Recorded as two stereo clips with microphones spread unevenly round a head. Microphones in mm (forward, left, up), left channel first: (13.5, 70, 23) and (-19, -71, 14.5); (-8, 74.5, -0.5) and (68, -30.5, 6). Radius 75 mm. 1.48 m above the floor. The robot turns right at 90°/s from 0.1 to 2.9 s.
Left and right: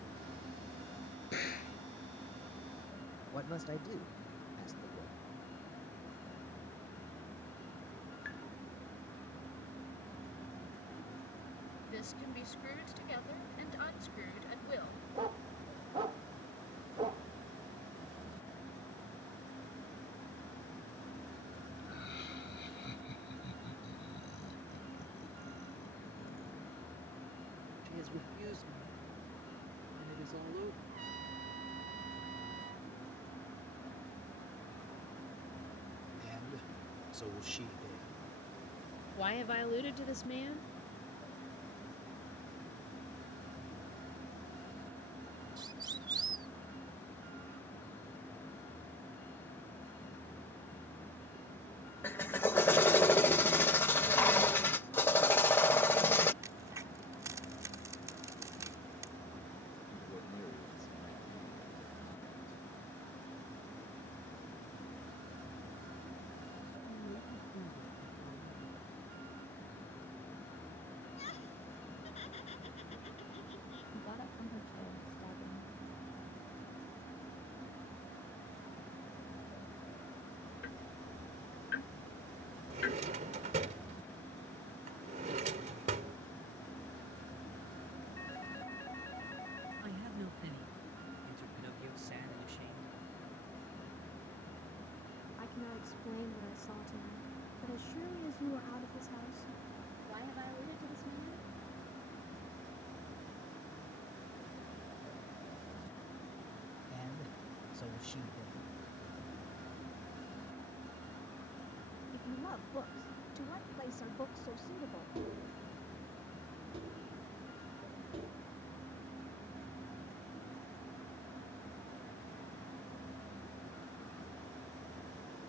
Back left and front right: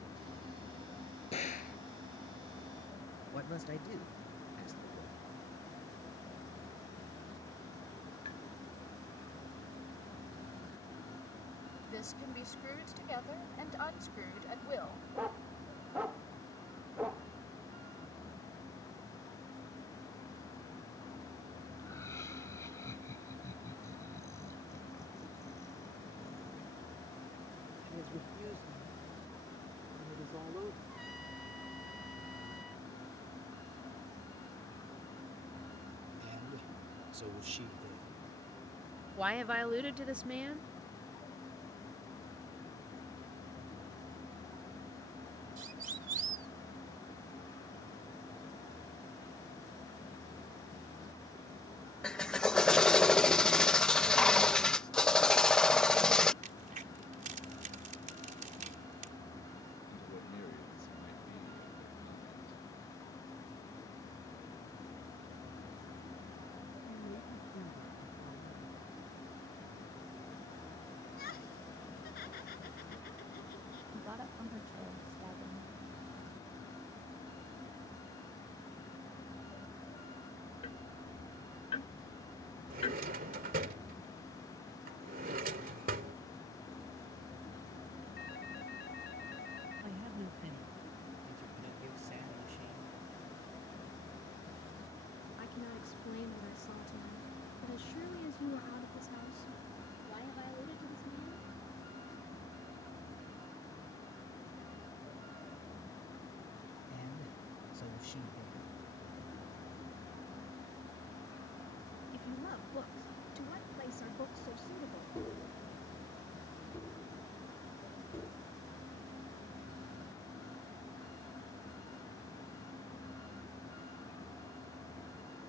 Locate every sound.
1.3 s a gunshot: 85° left; by 1.8 s 125° left
3.3 s a man speaking: 145° left
8.2 s tapping: 80° left
11.9 s a woman speaking: 60° left
15.2 s a dog barking: 110° right
21.8 s laughter: 55° left
27.9 s a woman speaking: 130° right
30.9 s a trumpet: 140° right
36.2 s a man speaking: 15° right
39.2 s a woman speaking: 25° left
45.6 s a siren: 40° right
52.0 s a drill: 45° left
56.4 s a crack: 30° right
59.9 s a man speaking: 145° left
66.9 s a woman speaking: 115° left
71.0 s laughter: 125° left
73.9 s a woman speaking: 15° left
80.6 s ticking: 80° left
82.7 s a drawer: 60° right
88.2 s a phone ringing: 150° left
89.8 s a man speaking: 105° right
95.4 s a woman speaking: 150° left
100.1 s a woman speaking: 170° right
106.9 s a man speaking: 160° left
112.1 s a woman speaking: 140° left
115.2 s tapping: 160° right